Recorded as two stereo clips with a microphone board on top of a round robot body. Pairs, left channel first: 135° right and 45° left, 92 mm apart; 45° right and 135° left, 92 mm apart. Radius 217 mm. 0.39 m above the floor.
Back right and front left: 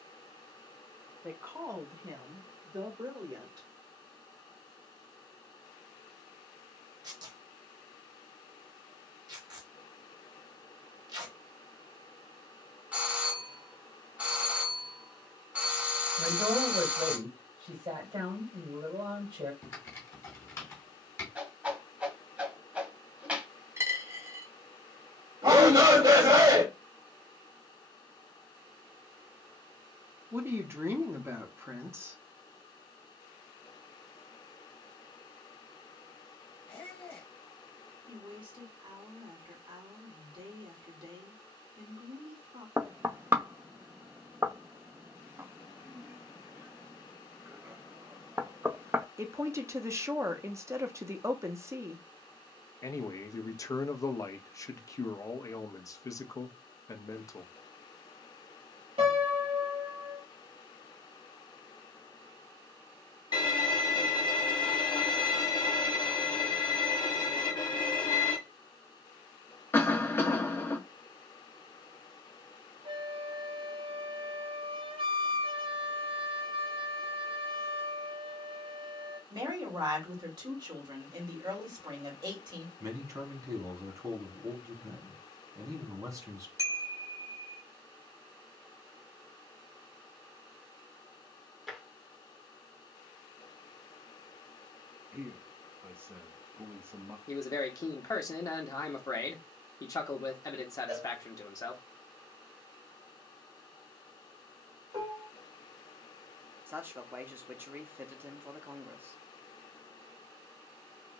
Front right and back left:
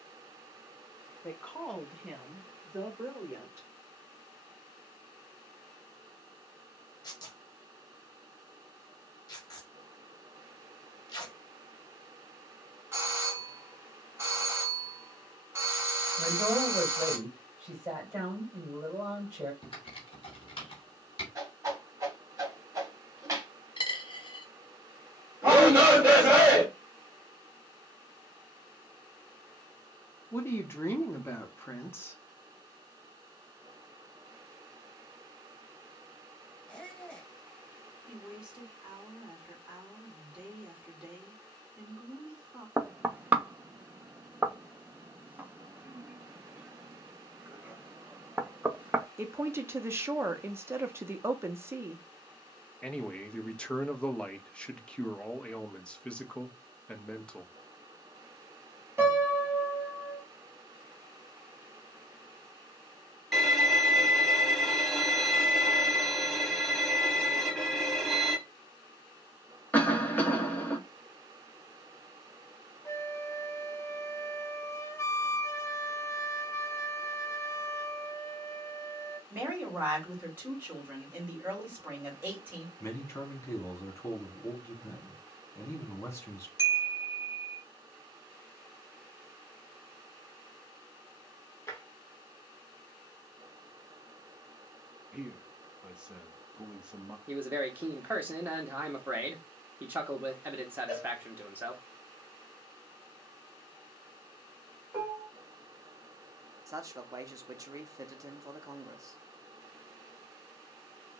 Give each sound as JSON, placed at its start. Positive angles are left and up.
{"t": 1.2, "sound": "a woman speaking", "azimuth_deg": -10, "distance_m": 1.0}
{"t": 7.0, "sound": "tearing paper", "azimuth_deg": 5, "distance_m": 1.1}
{"t": 12.9, "sound": "a doorbell", "azimuth_deg": 105, "distance_m": 1.3}
{"t": 16.2, "sound": "a man speaking", "azimuth_deg": 65, "distance_m": 2.5}
{"t": 19.6, "sound": "typing on a keyboard", "azimuth_deg": -75, "distance_m": 0.9}
{"t": 21.4, "sound": "a whoosh", "azimuth_deg": 110, "distance_m": 1.5}
{"t": 23.8, "sound": "a dropped coin", "azimuth_deg": -20, "distance_m": 0.8}
{"t": 25.4, "sound": "a shout", "azimuth_deg": 70, "distance_m": 2.5}
{"t": 30.3, "sound": "a woman speaking", "azimuth_deg": 0, "distance_m": 1.1}
{"t": 36.7, "sound": "a squeak", "azimuth_deg": -125, "distance_m": 1.0}
{"t": 38.1, "sound": "a woman speaking", "azimuth_deg": 60, "distance_m": 2.0}
{"t": 42.8, "sound": "knocking", "azimuth_deg": 80, "distance_m": 0.7}
{"t": 49.2, "sound": "a woman speaking", "azimuth_deg": 85, "distance_m": 0.9}
{"t": 52.8, "sound": "a man speaking", "azimuth_deg": -115, "distance_m": 0.8}
{"t": 59.0, "sound": "a piano", "azimuth_deg": 70, "distance_m": 0.6}
{"t": 63.3, "sound": "a violin", "azimuth_deg": -130, "distance_m": 1.4}
{"t": 69.7, "sound": "a cough", "azimuth_deg": -100, "distance_m": 1.3}
{"t": 72.8, "sound": "a flute", "azimuth_deg": 15, "distance_m": 0.5}
{"t": 79.3, "sound": "a woman speaking", "azimuth_deg": 70, "distance_m": 2.5}
{"t": 82.8, "sound": "a man speaking", "azimuth_deg": 5, "distance_m": 1.7}
{"t": 86.6, "sound": "a chime", "azimuth_deg": 85, "distance_m": 1.4}
{"t": 91.7, "sound": "tapping", "azimuth_deg": -45, "distance_m": 1.4}
{"t": 95.1, "sound": "a man speaking", "azimuth_deg": 70, "distance_m": 0.9}
{"t": 97.3, "sound": "a man speaking", "azimuth_deg": -165, "distance_m": 1.0}
{"t": 100.9, "sound": "a cowbell", "azimuth_deg": 65, "distance_m": 2.5}
{"t": 104.9, "sound": "dishes clattering", "azimuth_deg": 65, "distance_m": 1.8}
{"t": 106.7, "sound": "a man speaking", "azimuth_deg": 100, "distance_m": 1.0}